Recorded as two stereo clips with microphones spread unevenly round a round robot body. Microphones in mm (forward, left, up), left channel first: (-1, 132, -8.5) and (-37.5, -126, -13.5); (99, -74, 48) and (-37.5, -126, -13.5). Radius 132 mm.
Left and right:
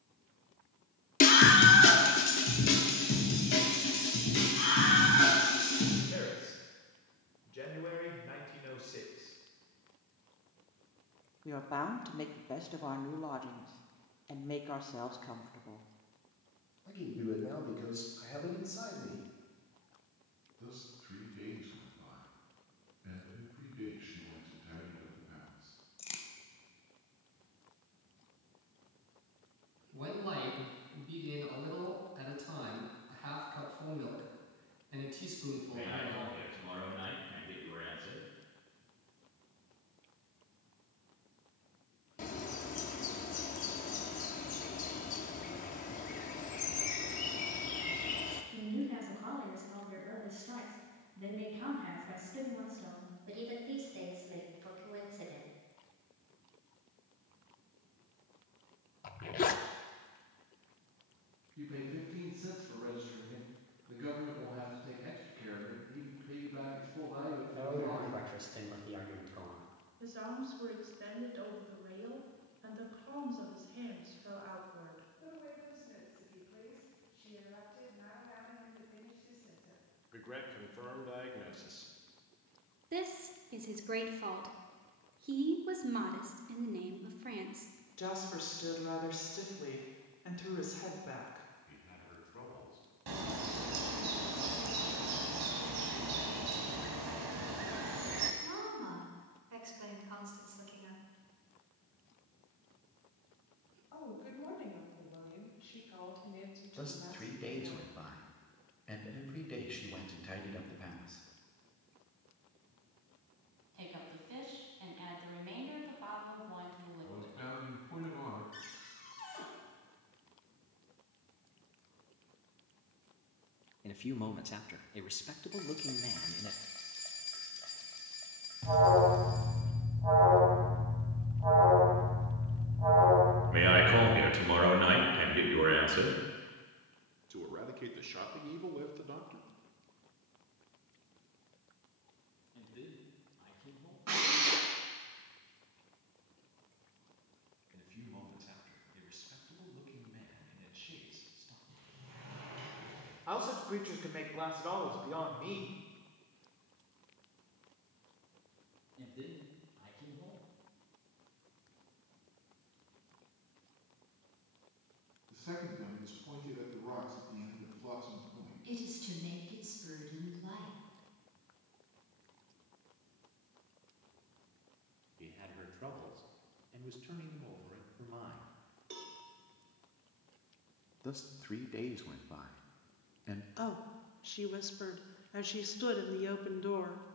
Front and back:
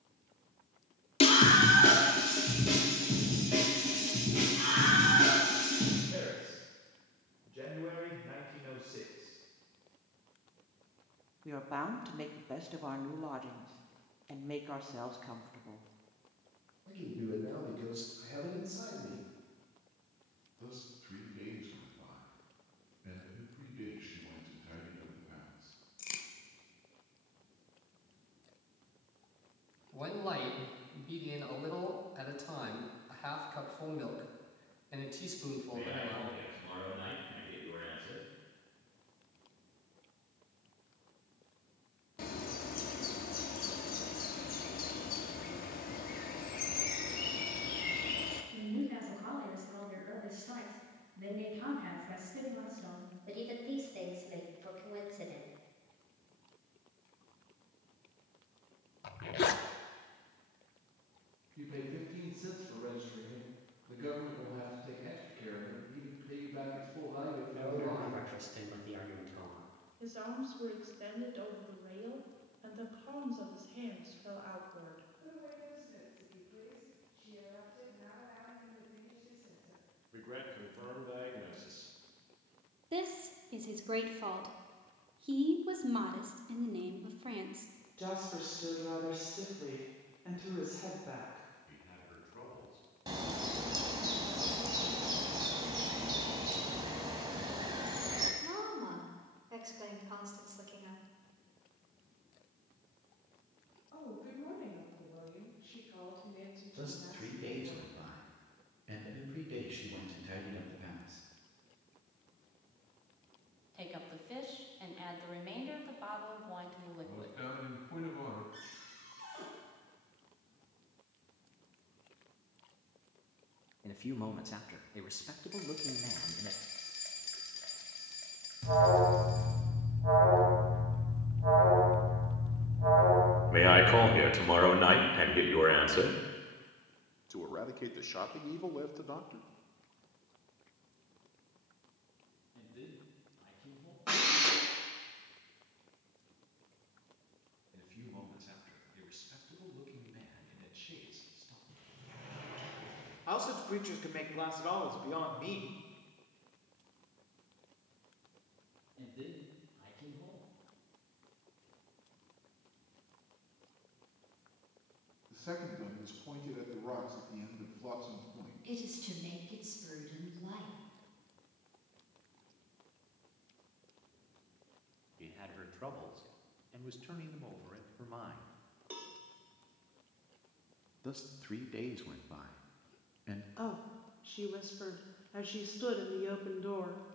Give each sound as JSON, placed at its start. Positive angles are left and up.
{"t": 1.2, "sound": "a scream", "azimuth_deg": 80, "distance_m": 0.9}
{"t": 6.1, "sound": "a man speaking", "azimuth_deg": 130, "distance_m": 2.0}
{"t": 11.4, "sound": "a woman speaking", "azimuth_deg": 150, "distance_m": 0.8}
{"t": 16.9, "sound": "a man speaking", "azimuth_deg": 160, "distance_m": 3.5}
{"t": 20.6, "sound": "a man speaking", "azimuth_deg": -145, "distance_m": 4.0}
{"t": 26.0, "sound": "a crack", "azimuth_deg": 10, "distance_m": 0.7}
{"t": 29.9, "sound": "a man speaking", "azimuth_deg": -60, "distance_m": 4.0}
{"t": 35.7, "sound": "a man speaking", "azimuth_deg": -175, "distance_m": 6.5}
{"t": 42.2, "sound": "a bird", "azimuth_deg": 40, "distance_m": 0.7}
{"t": 48.5, "sound": "a woman speaking", "azimuth_deg": -165, "distance_m": 4.5}
{"t": 53.3, "sound": "a woman speaking", "azimuth_deg": -135, "distance_m": 4.5}
{"t": 59.0, "sound": "a zipper", "azimuth_deg": 30, "distance_m": 0.5}
{"t": 61.6, "sound": "a man speaking", "azimuth_deg": -145, "distance_m": 5.0}
{"t": 67.5, "sound": "a man speaking", "azimuth_deg": -170, "distance_m": 3.0}
{"t": 70.0, "sound": "a woman speaking", "azimuth_deg": -140, "distance_m": 2.5}
{"t": 75.2, "sound": "a woman speaking", "azimuth_deg": 135, "distance_m": 4.0}
{"t": 80.1, "sound": "a man speaking", "azimuth_deg": 175, "distance_m": 1.8}
{"t": 82.9, "sound": "a woman speaking", "azimuth_deg": -145, "distance_m": 1.2}
{"t": 88.0, "sound": "a woman speaking", "azimuth_deg": 115, "distance_m": 1.9}
{"t": 91.7, "sound": "a man speaking", "azimuth_deg": 30, "distance_m": 4.5}
{"t": 93.1, "sound": "a bird", "azimuth_deg": -95, "distance_m": 1.7}
{"t": 98.4, "sound": "a woman speaking", "azimuth_deg": -115, "distance_m": 2.5}
{"t": 103.9, "sound": "a woman speaking", "azimuth_deg": 80, "distance_m": 3.0}
{"t": 106.8, "sound": "a man speaking", "azimuth_deg": 170, "distance_m": 3.0}
{"t": 113.7, "sound": "a woman speaking", "azimuth_deg": -80, "distance_m": 3.5}
{"t": 117.0, "sound": "a man speaking", "azimuth_deg": 15, "distance_m": 4.0}
{"t": 118.5, "sound": "a cupboard door", "azimuth_deg": 140, "distance_m": 2.0}
{"t": 123.8, "sound": "a man speaking", "azimuth_deg": 120, "distance_m": 0.7}
{"t": 125.5, "sound": "keys jangling", "azimuth_deg": 10, "distance_m": 1.5}
{"t": 128.6, "sound": "an alarm", "azimuth_deg": -170, "distance_m": 3.5}
{"t": 133.5, "sound": "a man speaking", "azimuth_deg": -60, "distance_m": 2.0}
{"t": 137.3, "sound": "a man speaking", "azimuth_deg": -65, "distance_m": 1.1}
{"t": 142.5, "sound": "a man speaking", "azimuth_deg": 55, "distance_m": 3.5}
{"t": 144.1, "sound": "a drill", "azimuth_deg": -75, "distance_m": 5.0}
{"t": 147.7, "sound": "a man speaking", "azimuth_deg": -155, "distance_m": 3.0}
{"t": 151.7, "sound": "a sliding door", "azimuth_deg": -125, "distance_m": 3.5}
{"t": 153.3, "sound": "a man speaking", "azimuth_deg": -15, "distance_m": 1.9}
{"t": 159.0, "sound": "a man speaking", "azimuth_deg": -170, "distance_m": 6.5}
{"t": 165.3, "sound": "a man speaking", "azimuth_deg": -90, "distance_m": 4.5}
{"t": 168.6, "sound": "a woman speaking", "azimuth_deg": -145, "distance_m": 4.0}
{"t": 175.2, "sound": "a man speaking", "azimuth_deg": -125, "distance_m": 1.5}
{"t": 178.9, "sound": "a cowbell", "azimuth_deg": -120, "distance_m": 1.5}
{"t": 181.0, "sound": "a man speaking", "azimuth_deg": 155, "distance_m": 0.6}
{"t": 183.6, "sound": "a woman speaking", "azimuth_deg": 120, "distance_m": 0.9}